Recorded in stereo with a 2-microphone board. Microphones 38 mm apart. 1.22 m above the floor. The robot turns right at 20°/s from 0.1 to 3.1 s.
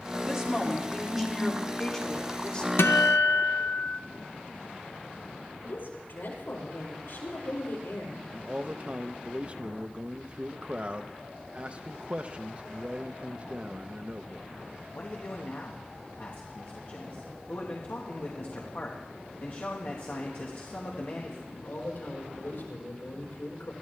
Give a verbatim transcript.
At this moment, the engineer Patriot is... It's dreadful here. She in the air. All the time, policemen were going through the crowd, asking questions and writing things down in their notebook. What are you doing now? Asked Mister Jones, who had been talking with Mister Park and showing that scientist some of the manuscripts. All the time, policemen were going through the crowd.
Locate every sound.
0.1 s a woman speaking: 20° right, 3 m; by 2.7 s 30° left, 3 m
2.8 s a guitar: 80° left, 0.7 m
5.6 s a woman speaking: 70° left (ahead or behind), 5.5 m
8.3 s a man speaking: 35° right (ahead or behind), 0.6 m
14.9 s a man speaking: 55° left (ahead or behind), 1.3 m
21.5 s a man speaking: 85° left, 4.5 m